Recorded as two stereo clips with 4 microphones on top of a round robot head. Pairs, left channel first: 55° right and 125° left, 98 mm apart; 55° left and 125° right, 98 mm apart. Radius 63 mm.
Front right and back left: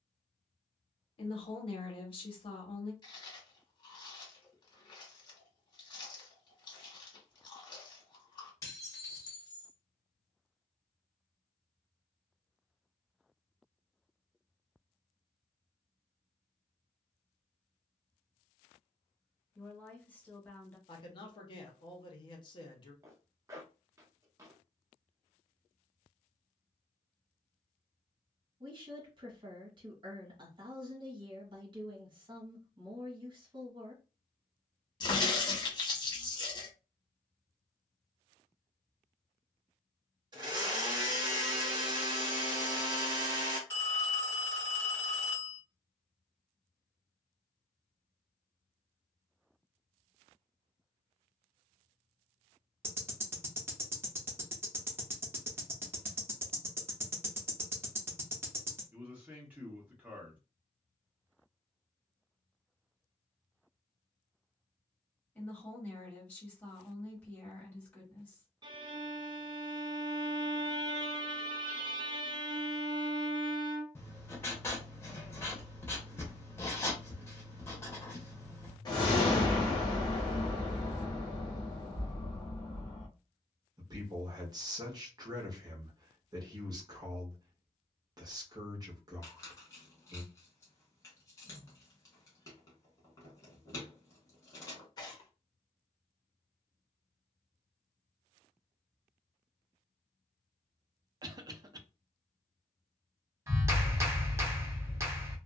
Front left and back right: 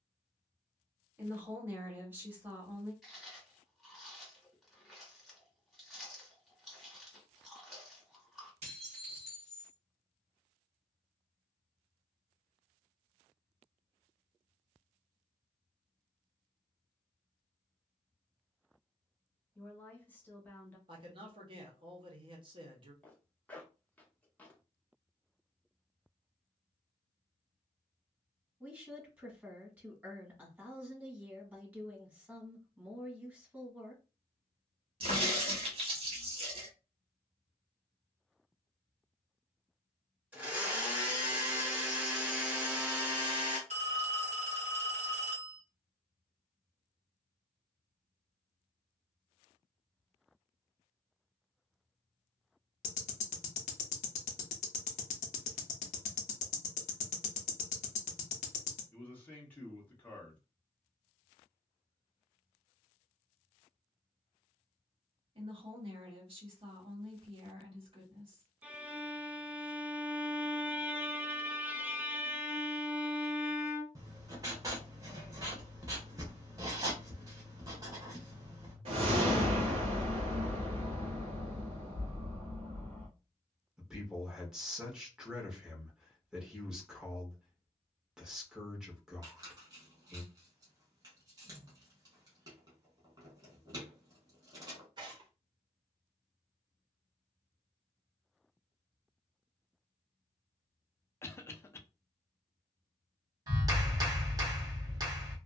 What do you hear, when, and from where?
1.2 s a woman speaking: 60° right, 1.2 m
3.0 s chewing: 40° right, 1.4 m
8.6 s dishes clattering: 110° right, 1.5 m
19.6 s a woman speaking: straight ahead, 1.0 m
20.9 s a man speaking: 90° right, 1.1 m
23.0 s a zipper: 110° left, 1.0 m
28.6 s a woman speaking: 160° left, 1.5 m
35.0 s a crack: 100° right, 1.4 m
40.3 s a blender: 160° left, 1.6 m
43.7 s a phone ringing: 125° right, 1.4 m
52.8 s ticking: 60° left, 0.5 m
58.9 s a man speaking: 90° left, 0.9 m
65.3 s a woman speaking: 125° right, 1.5 m
68.6 s a violin: 160° left, 0.5 m
74.0 s writing: 100° right, 0.6 m
78.8 s a whoosh: 100° right, 1.2 m
83.8 s a man speaking: 155° left, 1.1 m
89.2 s a squeak: 95° right, 0.9 m
95.0 s tearing paper: 95° right, 1.2 m
101.2 s a cough: 105° left, 0.6 m
103.5 s a clap: 175° right, 1.1 m